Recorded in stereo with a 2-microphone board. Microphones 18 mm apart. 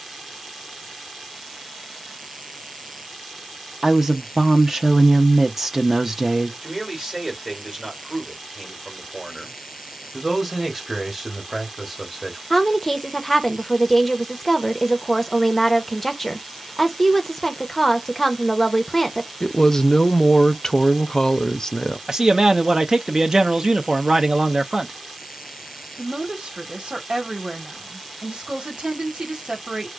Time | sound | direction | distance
3.8 | a woman speaking | 25° right (ahead or behind) | 0.7 m
6.6 | a man speaking | 30° right (ahead or behind) | 3 m
10.1 | a man speaking | 10° right (ahead or behind) | 1.5 m
12.5 | a woman speaking | 10° left (ahead or behind) | 0.8 m
19.4 | a woman speaking | 30° left (ahead or behind) | 0.5 m
22.1 | a man speaking | 35° right (ahead or behind) | 0.6 m
26.0 | a woman speaking | 75° right (ahead or behind) | 1.6 m